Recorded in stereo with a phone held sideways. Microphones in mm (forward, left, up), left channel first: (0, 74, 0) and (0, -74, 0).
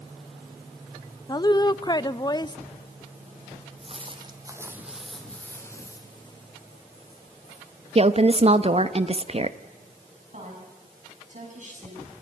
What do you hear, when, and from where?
1.3 s a woman speaking: 30° left (ahead or behind), 0.5 m
3.8 s footsteps: 45° right (ahead or behind), 2.5 m; by 8.8 s 55° left (ahead or behind), 5.5 m
8.0 s a woman speaking: 45° right (ahead or behind), 0.8 m
10.3 s a woman speaking: 55° right (ahead or behind), 7.5 m